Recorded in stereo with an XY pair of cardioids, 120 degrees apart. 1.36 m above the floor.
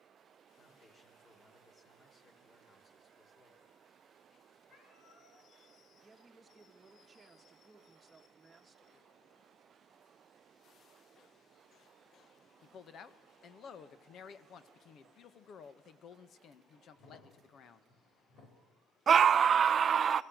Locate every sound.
0.6 s a man speaking: 25° left, 4 m
4.7 s a cat meowing: 65° left, 10 m
6.0 s a woman speaking: 20° right, 1.6 m
12.6 s a man speaking: 50° left, 1.5 m
17.0 s a crack: 65° left, 7 m
19.1 s a scream: 40° right, 0.9 m